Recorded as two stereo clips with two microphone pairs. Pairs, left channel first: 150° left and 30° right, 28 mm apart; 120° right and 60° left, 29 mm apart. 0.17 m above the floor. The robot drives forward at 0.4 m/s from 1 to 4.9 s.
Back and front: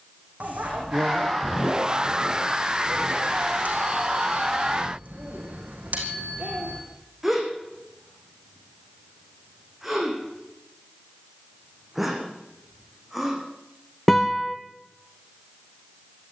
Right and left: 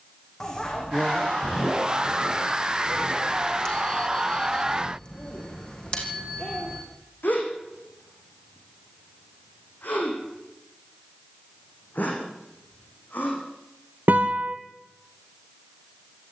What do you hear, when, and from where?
0.4 s a bicycle bell: 50° right, 7.5 m; by 6.8 s 60° right, 6.5 m
7.2 s a gasp: 120° right, 6 m
14.1 s a guitar: 60° left, 2.5 m